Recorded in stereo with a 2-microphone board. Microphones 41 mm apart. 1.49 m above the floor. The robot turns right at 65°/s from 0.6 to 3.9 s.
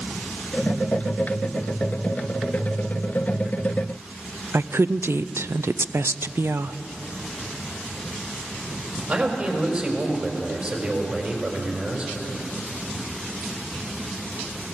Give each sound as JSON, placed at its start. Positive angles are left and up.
{"t": 4.5, "sound": "a woman speaking", "side_deg": -70, "distance_m": 0.5}
{"t": 9.1, "sound": "a man speaking", "side_deg": -35, "distance_m": 5.0}